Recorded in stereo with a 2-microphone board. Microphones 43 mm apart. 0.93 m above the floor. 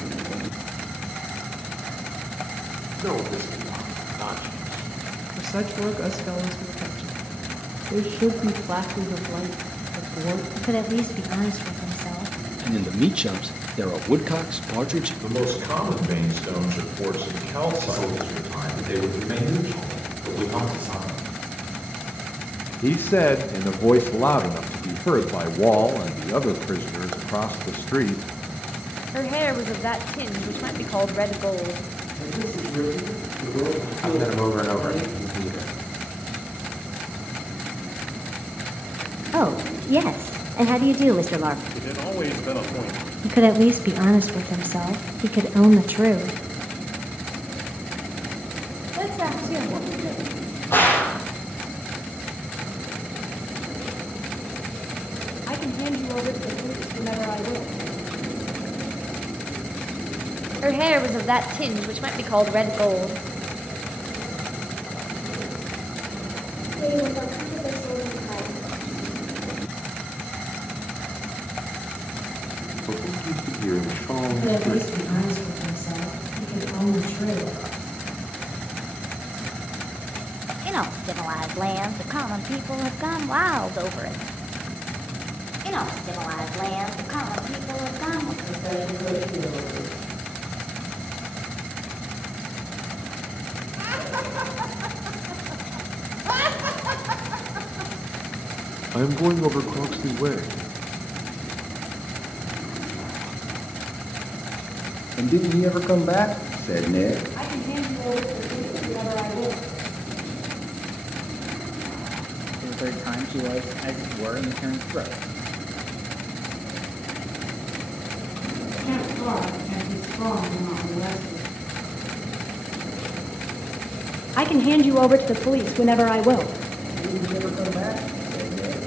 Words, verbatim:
No, this is not. Not. For such work us fellows were captured. There should be flashes of light, of warmth. He could at least be honest with himself. And in the meat shops, there are woodcocks, partridge. The most common vein stones are quartz and calcite. It's always replied that they would remain neutral, but would not dissolve. He said, in a voice loud enough to be heard by Wall and the other prisoners across the street, her hair was of that tinge which might be called red gold. And this is written, the world I've met him over and over. Oh, yes. And how do you do, Mister Larkin? It had always been a point. He could at least be honest with himself. He could own the truth. Let's ask him what we did. I can hand you over to the police whenever I will. Her hair was of that tinge which might be called red gold. They were the He could at least be honest with himself. He could own the truth. In all civilized lands, the common people have gone wild over it. In all civilized lands, the common people have gone wild over it. I am going over Croxley Way. And didn't he ever come back? Said Ned. I can hand you over to the police whenever I will. For the third time, she was, as it were, in the Karen's throat. Camp Clark and his strong will not molest you. I can hand you over to the police whenever I will. Didn't he ever come back? Said Ned.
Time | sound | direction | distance
3.0 | a man speaking | 80° right | 2 m
5.4 | a woman speaking | 5° right (ahead or behind) | 1.4 m
7.9 | a woman speaking | 60° right (ahead or behind) | 1.1 m
10.6 | a woman speaking | 30° left (ahead or behind) | 1.4 m
12.6 | a man speaking | 25° right (ahead or behind) | 0.8 m
15.2 | a man speaking | 80° right | 3 m
17.8 | a man speaking | 40° right (ahead or behind) | 7.5 m
22.8 | a man speaking | 50° left (ahead or behind) | 0.6 m
29.1 | a woman speaking | 50° left (ahead or behind) | 0.7 m
32.2 | a man speaking | 70° left (ahead or behind) | 8.5 m
34.0 | a man speaking | 30° left (ahead or behind) | 2 m
39.3 | a woman speaking | 65° right (ahead or behind) | 0.9 m
41.7 | a man speaking | 65° left (ahead or behind) | 1.3 m
43.2 | a woman speaking | 50° right (ahead or behind) | 1.0 m
49.0 | a woman speaking | 60° right (ahead or behind) | 2.5 m
50.7 | a gunshot | 75° left (ahead or behind) | 10 m
55.5 | a woman speaking | 70° left (ahead or behind) | 1.7 m
60.6 | a woman speaking | 30° right (ahead or behind) | 0.8 m
66.8 | a woman speaking | 55° left (ahead or behind) | 3.5 m
72.9 | a man speaking | 55° left (ahead or behind) | 2.0 m
74.3 | a woman speaking | 75° left (ahead or behind) | 6 m
80.7 | a woman speaking | 35° right (ahead or behind) | 0.5 m
85.6 | a woman speaking | 20° left (ahead or behind) | 2.5 m
88.4 | a woman speaking | 55° left (ahead or behind) | 7.5 m
93.8 | laughter | 60° right (ahead or behind) | 2 m
98.9 | a man speaking | 35° right (ahead or behind) | 0.8 m
105.2 | a man speaking | 70° left (ahead or behind) | 1.5 m
107.3 | a woman speaking | 65° left (ahead or behind) | 6 m
112.6 | a man speaking | 55° right (ahead or behind) | 0.9 m
118.8 | a woman speaking | 80° left | 9 m
124.4 | a woman speaking | 50° left (ahead or behind) | 1.2 m
126.9 | a man speaking | 60° right (ahead or behind) | 3.5 m